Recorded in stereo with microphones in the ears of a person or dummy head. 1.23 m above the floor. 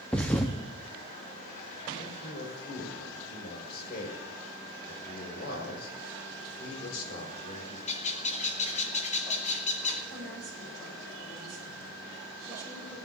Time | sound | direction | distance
0.1 | a thud | 5° left (ahead or behind) | 0.7 m
2.0 | a man speaking | 55° left (ahead or behind) | 4.5 m
7.9 | a bird | 40° left (ahead or behind) | 1.0 m
10.1 | a woman speaking | 25° left (ahead or behind) | 4 m